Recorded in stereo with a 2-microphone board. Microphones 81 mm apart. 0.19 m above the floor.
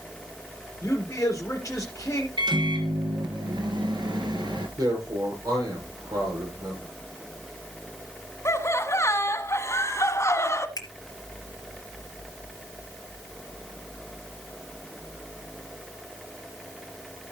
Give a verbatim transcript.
You'd be as rich as king. Therefore, I am proud of him.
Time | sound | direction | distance
0.8 | a man speaking | 35° left (ahead or behind) | 4 m
2.4 | a microwave | 70° right (ahead or behind) | 2.5 m
4.8 | a man speaking | 60° right (ahead or behind) | 5.5 m
8.4 | laughter | 40° left (ahead or behind) | 1.2 m
10.8 | a finger snap | 50° left (ahead or behind) | 2.5 m